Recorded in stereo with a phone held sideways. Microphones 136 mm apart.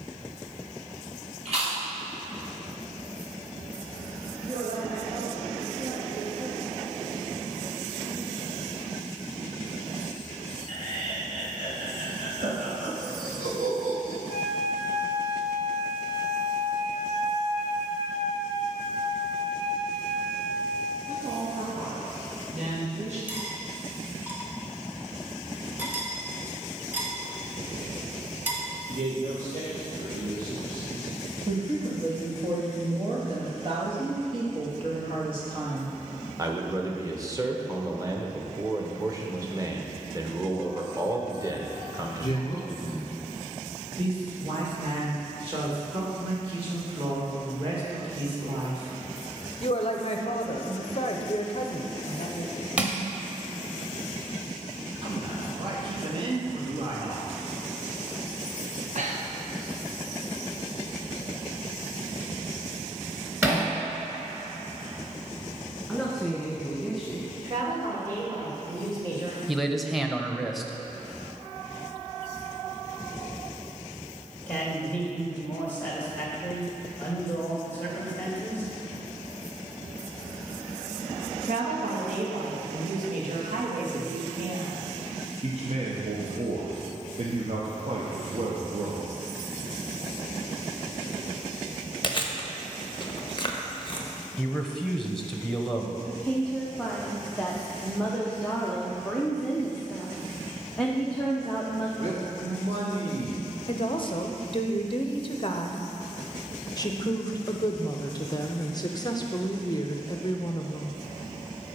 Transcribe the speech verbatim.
I would rather be a serf on the land of a poor and portionless man than rule over all the dead. This white man shall scrub my kitchen floor for the rest of his life. You are like my father. Besides, we are cousins. Right, come in. Who do I know? He laid his hand on her wrist. Can he be more satisfactory under all circumstances? Travel on the daylight and use major highways as you can. Each man holds four, and do not fight well well. He refuses to be alone. The painter finds that mother's darling brings in the sun, and he turns out money. With money. And also, do your duty to God. She proved a good mother to them and successfully reared every one of them.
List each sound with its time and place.
1.4 s chewing: 55° right (ahead or behind), 2.5 m
4.4 s a man speaking: 80° right, 2 m
10.7 s laughter: 70° right (ahead or behind), 2.0 m
14.3 s a flute: 30° left (ahead or behind), 1.7 m
21.1 s a woman speaking: 55° right (ahead or behind), 1.9 m
23.3 s cutlery clinking: 15° right (ahead or behind), 1.2 m
28.9 s a man speaking: 80° right, 1.6 m
31.5 s a woman speaking: 40° right (ahead or behind), 2 m
36.4 s a man speaking: 25° right (ahead or behind), 1.1 m
42.2 s a man speaking: 45° left (ahead or behind), 1.4 m
44.0 s a man speaking: 40° right (ahead or behind), 2 m
49.6 s a man speaking: 45° left (ahead or behind), 0.7 m
52.8 s crushing: 10° right (ahead or behind), 1.2 m
55.0 s a man speaking: 35° right (ahead or behind), 1.7 m
59.0 s breathing: 65° right (ahead or behind), 0.9 m
63.4 s hammering: 20° right (ahead or behind), 3 m
65.9 s a man speaking: centre (ahead or behind), 1.3 m
67.5 s a woman speaking: 35° right (ahead or behind), 2.5 m
69.5 s a man speaking: centre (ahead or behind), 0.8 m
74.5 s a woman speaking: 15° left (ahead or behind), 2.5 m
81.4 s a woman speaking: 75° right (ahead or behind), 1.9 m
85.4 s a man speaking: 50° right (ahead or behind), 1.0 m
92.0 s chewing: 40° left (ahead or behind), 0.8 m
94.4 s a man speaking: 5° left (ahead or behind), 0.7 m
96.1 s a woman speaking: 5° left (ahead or behind), 0.8 m
102.0 s a man speaking: 50° right (ahead or behind), 1.5 m
103.7 s a woman speaking: 40° left (ahead or behind), 0.7 m
106.8 s a woman speaking: 30° left (ahead or behind), 0.7 m